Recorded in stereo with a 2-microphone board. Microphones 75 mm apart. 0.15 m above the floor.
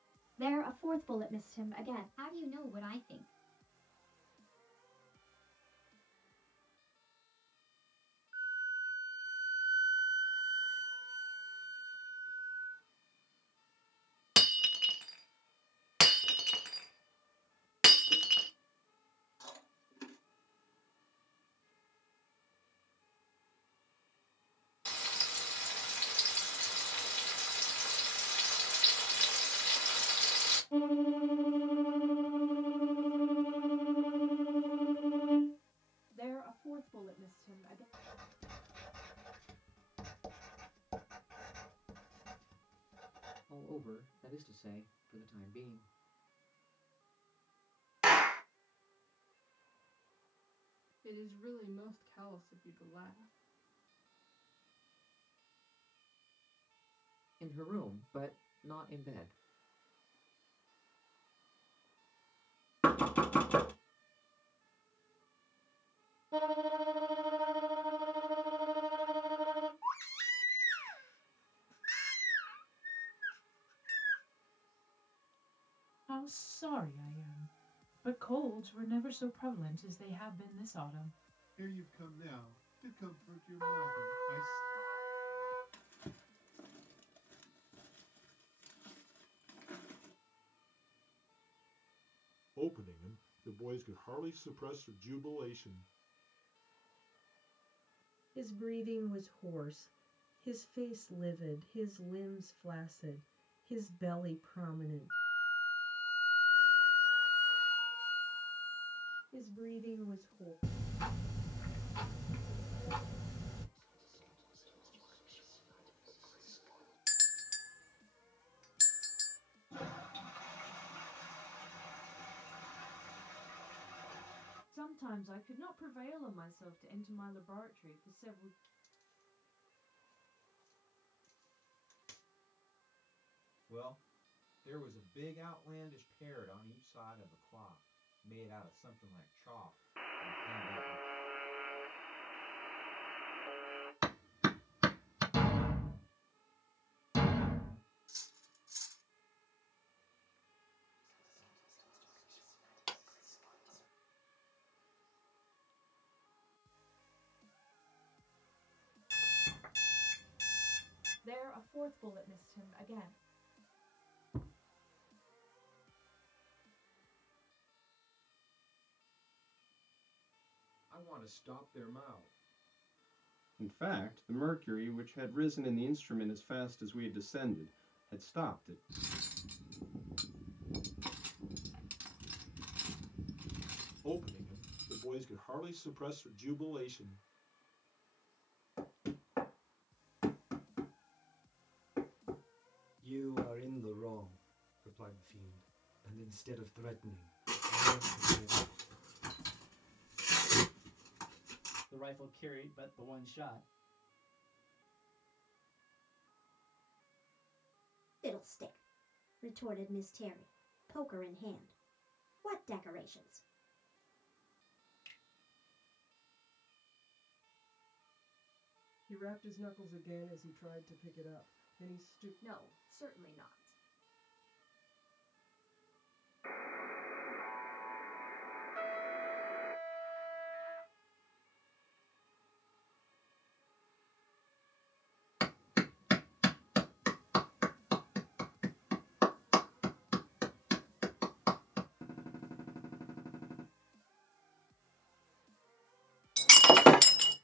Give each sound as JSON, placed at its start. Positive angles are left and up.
{"t": 0.4, "sound": "a woman speaking", "side_deg": -30, "distance_m": 1.4}
{"t": 2.2, "sound": "a woman speaking", "side_deg": 20, "distance_m": 1.8}
{"t": 8.3, "sound": "a flute", "side_deg": -50, "distance_m": 0.6}
{"t": 14.4, "sound": "breaking glass", "side_deg": -5, "distance_m": 0.7}
{"t": 19.4, "sound": "chewing", "side_deg": 45, "distance_m": 1.9}
{"t": 24.9, "sound": "frying", "side_deg": 20, "distance_m": 1.8}
{"t": 30.7, "sound": "a violin", "side_deg": 30, "distance_m": 0.6}
{"t": 36.1, "sound": "a woman speaking", "side_deg": 35, "distance_m": 1.8}
{"t": 37.9, "sound": "writing", "side_deg": 5, "distance_m": 1.0}
{"t": 43.5, "sound": "a man speaking", "side_deg": 15, "distance_m": 1.1}
{"t": 48.0, "sound": "a clap", "side_deg": -15, "distance_m": 0.8}
{"t": 51.0, "sound": "a woman speaking", "side_deg": 50, "distance_m": 2.0}
{"t": 57.4, "sound": "a man speaking", "side_deg": 10, "distance_m": 1.1}
{"t": 62.8, "sound": "knocking", "side_deg": 20, "distance_m": 1.0}
{"t": 66.3, "sound": "a violin", "side_deg": -60, "distance_m": 0.6}
{"t": 69.8, "sound": "a baby crying", "side_deg": 35, "distance_m": 0.6}
{"t": 76.1, "sound": "a woman speaking", "side_deg": 25, "distance_m": 1.4}
{"t": 81.6, "sound": "a man speaking", "side_deg": 40, "distance_m": 2.5}
{"t": 83.6, "sound": "a trumpet", "side_deg": -45, "distance_m": 1.1}
{"t": 85.7, "sound": "a drawer", "side_deg": 25, "distance_m": 0.9}
{"t": 92.6, "sound": "a man speaking", "side_deg": -30, "distance_m": 1.2}
{"t": 98.3, "sound": "a woman speaking", "side_deg": -10, "distance_m": 1.4}
{"t": 105.1, "sound": "a flute", "side_deg": 25, "distance_m": 0.5}
{"t": 109.3, "sound": "a woman speaking", "side_deg": 25, "distance_m": 1.8}
{"t": 110.6, "sound": "ticking", "side_deg": 50, "distance_m": 2.5}
{"t": 113.8, "sound": "whispering", "side_deg": 10, "distance_m": 1.4}
{"t": 117.1, "sound": "a bell", "side_deg": -5, "distance_m": 1.6}
{"t": 119.7, "sound": "a toilet flushing", "side_deg": 25, "distance_m": 1.7}
{"t": 124.7, "sound": "a woman speaking", "side_deg": 20, "distance_m": 1.0}
{"t": 128.6, "sound": "a pop", "side_deg": 35, "distance_m": 1.9}
{"t": 133.7, "sound": "a man speaking", "side_deg": 35, "distance_m": 2.0}
{"t": 140.0, "sound": "a buzzer", "side_deg": 0, "distance_m": 0.5}
{"t": 144.0, "sound": "a clap", "side_deg": -40, "distance_m": 1.1}
{"t": 145.3, "sound": "a thud", "side_deg": 45, "distance_m": 1.9}
{"t": 148.1, "sound": "cutlery clinking", "side_deg": -40, "distance_m": 1.0}
{"t": 151.0, "sound": "whispering", "side_deg": 30, "distance_m": 1.4}
{"t": 152.9, "sound": "a clap", "side_deg": 0, "distance_m": 1.2}
{"t": 159.1, "sound": "an alarm clock", "side_deg": 45, "distance_m": 1.7}
{"t": 161.2, "sound": "a woman speaking", "side_deg": -20, "distance_m": 1.0}
{"t": 164.3, "sound": "a thud", "side_deg": -25, "distance_m": 0.7}
{"t": 170.9, "sound": "a man speaking", "side_deg": 0, "distance_m": 1.4}
{"t": 173.6, "sound": "a man speaking", "side_deg": -20, "distance_m": 1.1}
{"t": 178.9, "sound": "cutlery clinking", "side_deg": -25, "distance_m": 0.7}
{"t": 184.0, "sound": "a man speaking", "side_deg": 0, "distance_m": 1.1}
{"t": 188.8, "sound": "knocking", "side_deg": 40, "distance_m": 1.4}
{"t": 193.0, "sound": "a man speaking", "side_deg": -10, "distance_m": 1.2}
{"t": 197.5, "sound": "tearing paper", "side_deg": 45, "distance_m": 2.5}
{"t": 201.9, "sound": "a man speaking", "side_deg": 50, "distance_m": 2.0}
{"t": 208.2, "sound": "a woman speaking", "side_deg": 40, "distance_m": 1.8}
{"t": 215.1, "sound": "a finger snap", "side_deg": 50, "distance_m": 2.0}
{"t": 219.1, "sound": "a woman speaking", "side_deg": 50, "distance_m": 2.5}
{"t": 222.4, "sound": "a woman speaking", "side_deg": 25, "distance_m": 1.9}
{"t": 226.4, "sound": "a buzzer", "side_deg": 35, "distance_m": 1.8}
{"t": 228.8, "sound": "a trumpet", "side_deg": 10, "distance_m": 1.1}
{"t": 235.4, "sound": "a clap", "side_deg": 30, "distance_m": 1.5}
{"t": 242.0, "sound": "a gunshot", "side_deg": 50, "distance_m": 0.9}
{"t": 246.4, "sound": "breaking glass", "side_deg": 10, "distance_m": 0.7}